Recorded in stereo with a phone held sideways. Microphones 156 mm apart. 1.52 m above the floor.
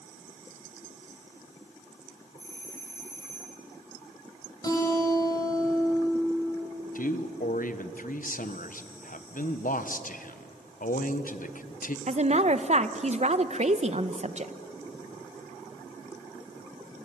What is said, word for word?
Two or even three summers have been lost to him, owing to the continued... As a matter of fact, he's rather crazy on the subject.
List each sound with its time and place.
2.4 s a doorbell: 20° left (ahead or behind), 5 m
4.6 s a guitar: 25° left (ahead or behind), 7.5 m
7.0 s a man speaking: 70° left (ahead or behind), 1.3 m
12.1 s a woman speaking: 50° right (ahead or behind), 1.0 m